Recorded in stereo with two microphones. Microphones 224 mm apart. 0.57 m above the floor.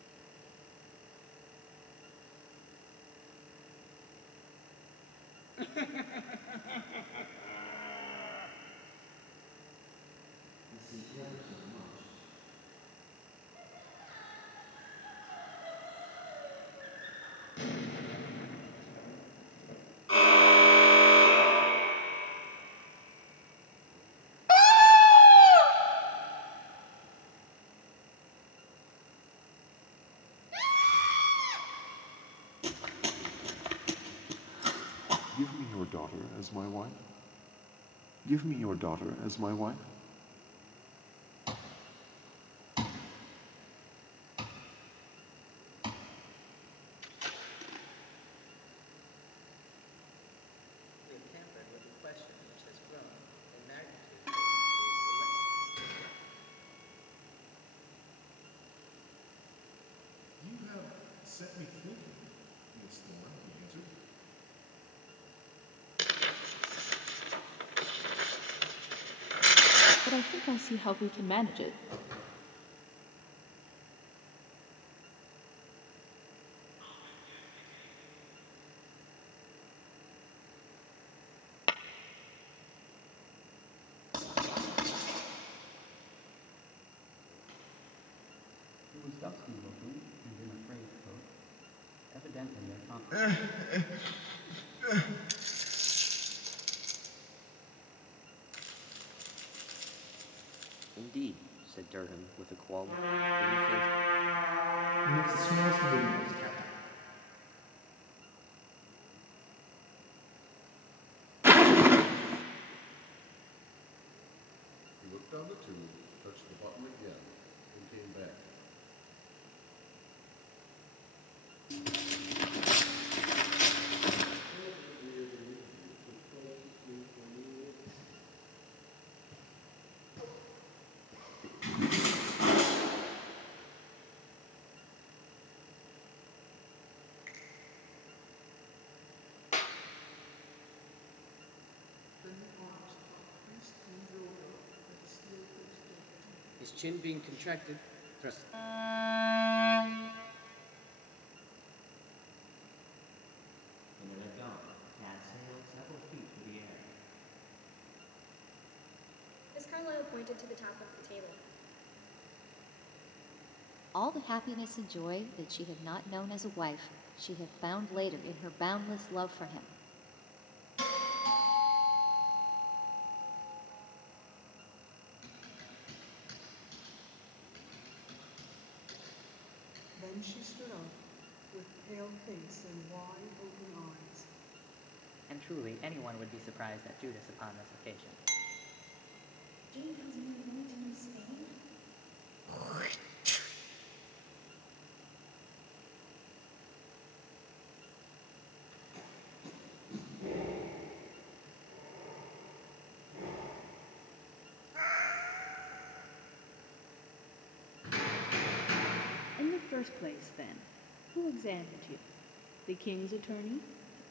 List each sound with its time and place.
5.6 s laughter: 55° left (ahead or behind), 1.1 m; by 8.6 s 20° left (ahead or behind), 2 m
10.7 s a man speaking: 30° right (ahead or behind), 9 m
13.5 s laughter: 60° right (ahead or behind), 10 m
17.6 s an explosion: 55° left (ahead or behind), 1.2 m
20.1 s a car horn: 80° right, 3.5 m
24.5 s a scream: 40° left (ahead or behind), 1.2 m
30.5 s a scream: 50° right (ahead or behind), 1.6 m
32.6 s chewing: 25° right (ahead or behind), 1.3 m
35.3 s a man speaking: 10° left (ahead or behind), 1.0 m
38.2 s a man speaking: 10° right (ahead or behind), 0.7 m
41.5 s an alarm clock: 20° right (ahead or behind), 1.8 m
47.0 s tape being pulled: 35° right (ahead or behind), 3 m
51.1 s a man speaking: 60° left (ahead or behind), 2.5 m
54.3 s a violin: 10° right (ahead or behind), 2.5 m
55.8 s a gunshot: 65° left (ahead or behind), 2.0 m
60.4 s a man speaking: 70° right (ahead or behind), 5 m
66.0 s tearing paper: 65° right (ahead or behind), 0.8 m
70.1 s a woman speaking: 25° left (ahead or behind), 0.7 m
71.9 s a whoosh: 15° right (ahead or behind), 1.4 m
76.8 s whispering: 70° right (ahead or behind), 5.5 m
81.7 s tapping: 20° left (ahead or behind), 0.5 m
84.1 s writing: 40° right (ahead or behind), 3.5 m
87.5 s a pop: 80° right, 9 m
88.9 s a man speaking: 10° right (ahead or behind), 2.5 m
93.1 s crying: 65° left (ahead or behind), 1.2 m
95.3 s a dropped coin: 30° right (ahead or behind), 0.8 m
98.5 s crumpling: 60° right (ahead or behind), 1.9 m
101.0 s a man speaking: 5° right (ahead or behind), 0.8 m
102.9 s a trumpet: 90° right, 9.5 m
105.0 s a man speaking: 55° right (ahead or behind), 4 m
111.4 s a zipper: 10° right (ahead or behind), 0.7 m
115.0 s a man speaking: 70° right (ahead or behind), 2.5 m
121.7 s tearing paper: 35° left (ahead or behind), 1.2 m
124.5 s a man speaking: 70° right (ahead or behind), 6 m
127.9 s a pop: 55° right (ahead or behind), 7.5 m
131.6 s a splash: 75° right (ahead or behind), 2 m
137.3 s a finger snap: 80° right, 4 m
139.5 s a clap: 35° left (ahead or behind), 1.0 m
142.2 s a woman speaking: 65° right (ahead or behind), 6 m
146.6 s a man speaking: 50° right (ahead or behind), 0.9 m
148.5 s a violin: 10° left (ahead or behind), 0.9 m
154.0 s a man speaking: 25° right (ahead or behind), 5 m
159.6 s a woman speaking: 45° left (ahead or behind), 1.8 m
163.9 s a woman speaking: 20° left (ahead or behind), 0.6 m
170.8 s a doorbell: 75° right (ahead or behind), 5.5 m
175.2 s typing on a keyboard: 55° right (ahead or behind), 8 m
180.0 s a woman speaking: 15° right (ahead or behind), 2 m
185.3 s a man speaking: 5° right (ahead or behind), 1.1 m
188.3 s a clink: 15° right (ahead or behind), 0.7 m
189.7 s a woman speaking: 65° right (ahead or behind), 3.5 m
192.5 s throat clearing: 70° right (ahead or behind), 0.7 m
198.7 s tape being pulled: 25° right (ahead or behind), 7.5 m
200.2 s breathing: 70° right (ahead or behind), 6 m
204.7 s a cat meowing: 20° right (ahead or behind), 1.0 m
207.8 s hammering: 80° right, 5.5 m
209.4 s a woman speaking: 35° left (ahead or behind), 0.9 m